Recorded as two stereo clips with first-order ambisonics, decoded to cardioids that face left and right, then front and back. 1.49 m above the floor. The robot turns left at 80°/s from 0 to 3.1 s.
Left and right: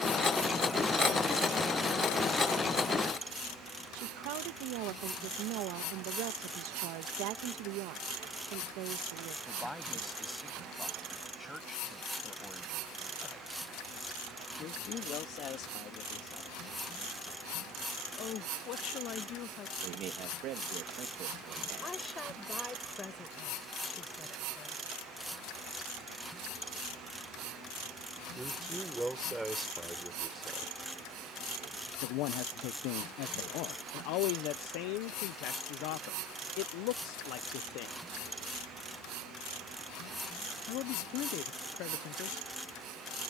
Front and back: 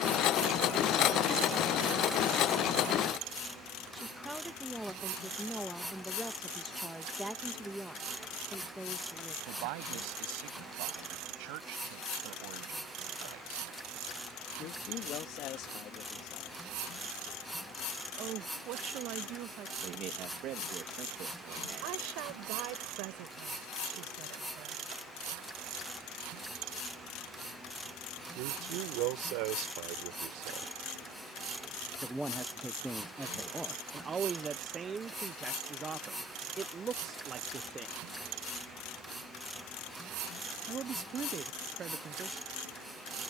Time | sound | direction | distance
3.9 | a woman speaking | 90° right | ?
9.5 | a man speaking | straight behind | ?
14.6 | a man speaking | 45° left | ?
18.2 | a woman speaking | 135° left | ?
19.8 | a man speaking | 135° right | ?
21.8 | a woman speaking | 165° left | ?
28.4 | a man speaking | 175° right | ?
32.0 | a man speaking | 95° left | ?
33.9 | a man speaking | 110° left | ?
40.7 | a man speaking | 120° left | ?